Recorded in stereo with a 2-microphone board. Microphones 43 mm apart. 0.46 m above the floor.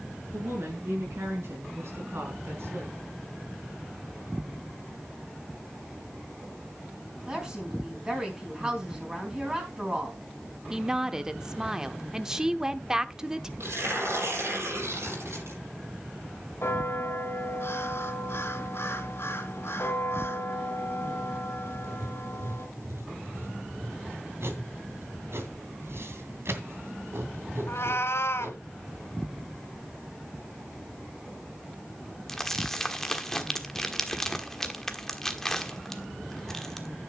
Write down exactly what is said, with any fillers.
The woman, Nina Carrington, missed the part first look. There seem to be very few houses around here after all. He nodded and smiled, and she went back to the tea.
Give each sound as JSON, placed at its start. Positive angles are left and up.
{"t": 0.3, "sound": "a woman speaking", "side_deg": -75, "distance_m": 7.0}
{"t": 7.3, "sound": "a woman speaking", "side_deg": -20, "distance_m": 3.5}
{"t": 10.7, "sound": "a woman speaking", "side_deg": -15, "distance_m": 0.8}
{"t": 13.6, "sound": "tearing paper", "side_deg": -80, "distance_m": 8.5}
{"t": 16.6, "sound": "a bell", "side_deg": 70, "distance_m": 3.0}
{"t": 21.7, "sound": "writing", "side_deg": -75, "distance_m": 2.0}
{"t": 27.7, "sound": "a cat meowing", "side_deg": 75, "distance_m": 1.2}
{"t": 32.3, "sound": "crumpling", "side_deg": 10, "distance_m": 1.3}